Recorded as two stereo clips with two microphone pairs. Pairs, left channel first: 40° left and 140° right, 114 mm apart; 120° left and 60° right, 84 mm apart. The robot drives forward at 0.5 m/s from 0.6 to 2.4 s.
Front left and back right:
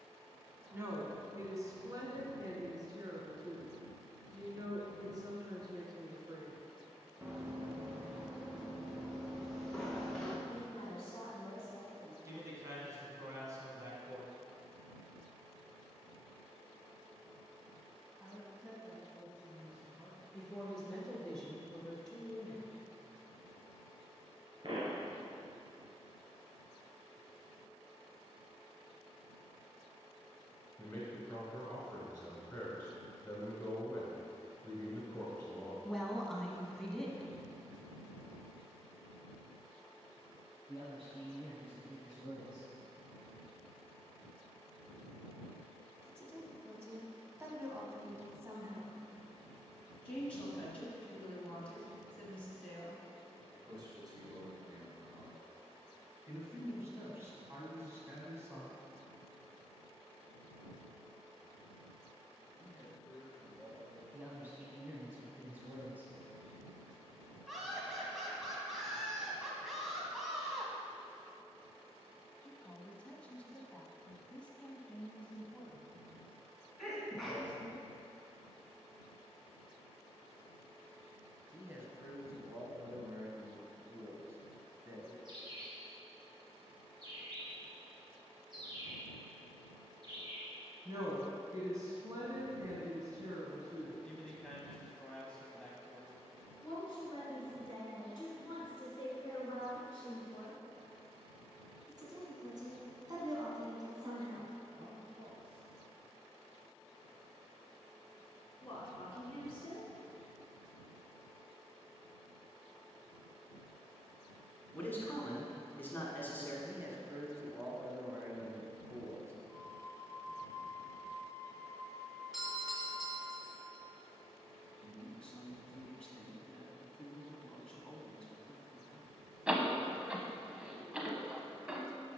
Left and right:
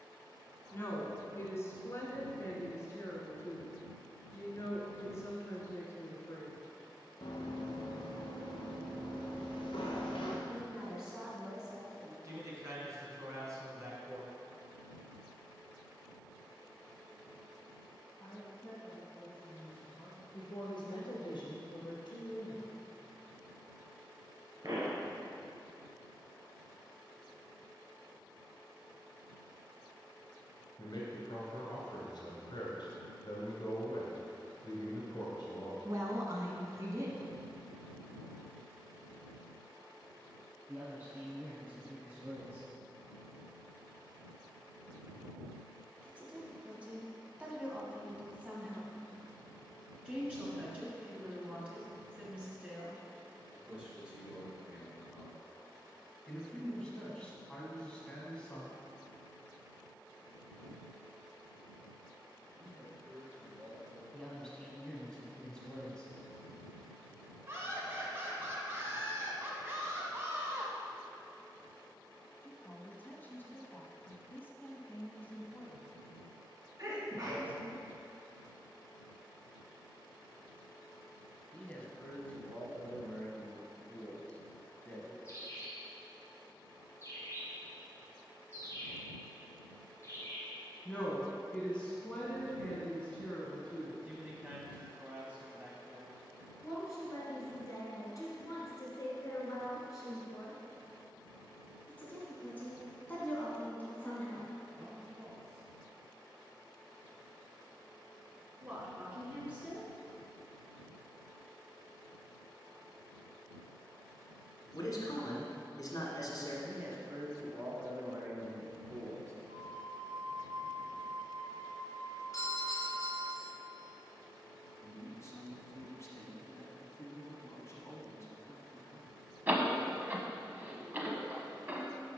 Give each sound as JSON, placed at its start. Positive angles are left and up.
{"t": 0.7, "sound": "a woman speaking", "azimuth_deg": 160, "distance_m": 1.3}
{"t": 7.2, "sound": "running footsteps", "azimuth_deg": 150, "distance_m": 1.3}
{"t": 10.5, "sound": "a woman speaking", "azimuth_deg": 0, "distance_m": 1.5}
{"t": 12.2, "sound": "a man speaking", "azimuth_deg": -90, "distance_m": 2.0}
{"t": 18.2, "sound": "a woman speaking", "azimuth_deg": 145, "distance_m": 1.4}
{"t": 20.3, "sound": "a woman speaking", "azimuth_deg": 125, "distance_m": 2.5}
{"t": 24.6, "sound": "a pop", "azimuth_deg": -105, "distance_m": 1.8}
{"t": 30.8, "sound": "a man speaking", "azimuth_deg": 110, "distance_m": 2.0}
{"t": 35.8, "sound": "a woman speaking", "azimuth_deg": -45, "distance_m": 1.2}
{"t": 40.7, "sound": "a man speaking", "azimuth_deg": -120, "distance_m": 1.7}
{"t": 46.0, "sound": "a woman speaking", "azimuth_deg": -115, "distance_m": 1.4}
{"t": 50.0, "sound": "a woman speaking", "azimuth_deg": -20, "distance_m": 1.5}
{"t": 53.5, "sound": "a man speaking", "azimuth_deg": -135, "distance_m": 2.0}
{"t": 56.3, "sound": "a man speaking", "azimuth_deg": -175, "distance_m": 1.8}
{"t": 62.6, "sound": "a man speaking", "azimuth_deg": -65, "distance_m": 1.5}
{"t": 64.1, "sound": "a man speaking", "azimuth_deg": 180, "distance_m": 1.0}
{"t": 67.5, "sound": "laughter", "azimuth_deg": -55, "distance_m": 1.6}
{"t": 72.4, "sound": "a woman speaking", "azimuth_deg": 100, "distance_m": 1.1}
{"t": 76.8, "sound": "a sneeze", "azimuth_deg": -50, "distance_m": 2.5}
{"t": 81.5, "sound": "a man speaking", "azimuth_deg": 175, "distance_m": 1.1}
{"t": 85.2, "sound": "a bird", "azimuth_deg": 175, "distance_m": 2.5}
{"t": 90.8, "sound": "a woman speaking", "azimuth_deg": -175, "distance_m": 1.2}
{"t": 94.0, "sound": "a man speaking", "azimuth_deg": -30, "distance_m": 1.1}
{"t": 96.6, "sound": "a woman speaking", "azimuth_deg": 90, "distance_m": 1.6}
{"t": 101.9, "sound": "a woman speaking", "azimuth_deg": -175, "distance_m": 2.0}
{"t": 104.7, "sound": "a man speaking", "azimuth_deg": -150, "distance_m": 2.0}
{"t": 108.6, "sound": "a woman speaking", "azimuth_deg": -10, "distance_m": 1.9}
{"t": 114.7, "sound": "a man speaking", "azimuth_deg": 105, "distance_m": 1.5}
{"t": 116.6, "sound": "a man speaking", "azimuth_deg": -90, "distance_m": 1.3}
{"t": 119.5, "sound": "a flute", "azimuth_deg": 100, "distance_m": 0.6}
{"t": 122.3, "sound": "a doorbell", "azimuth_deg": 130, "distance_m": 2.0}
{"t": 124.8, "sound": "a man speaking", "azimuth_deg": 115, "distance_m": 1.4}
{"t": 129.5, "sound": "a door slam", "azimuth_deg": -75, "distance_m": 0.8}